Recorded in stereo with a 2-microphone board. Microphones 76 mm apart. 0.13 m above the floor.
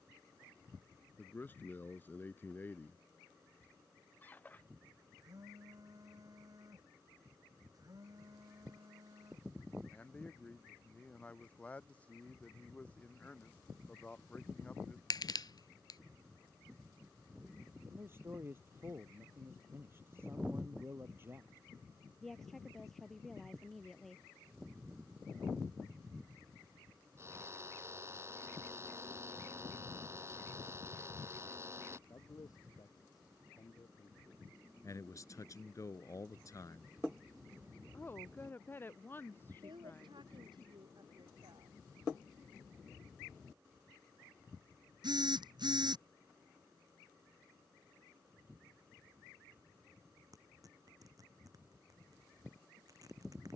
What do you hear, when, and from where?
1.2 s a man speaking: 25° left (ahead or behind)
3.6 s a squeak: 20° left (ahead or behind)
5.2 s a phone buzzing: 50° right (ahead or behind)
9.9 s a man speaking: 20° left (ahead or behind)
15.1 s crushing: 60° left (ahead or behind)
17.9 s a man speaking: 30° right (ahead or behind)
22.2 s a woman speaking: 5° left (ahead or behind)
27.2 s a drill: 35° right (ahead or behind)
32.1 s a man speaking: 50° left (ahead or behind)
34.8 s a man speaking: 45° left (ahead or behind)
37.9 s a woman speaking: 30° left (ahead or behind)
39.6 s a woman speaking: 75° right (ahead or behind)
45.0 s a phone buzzing: 70° right (ahead or behind)
50.3 s tearing paper: 45° right (ahead or behind)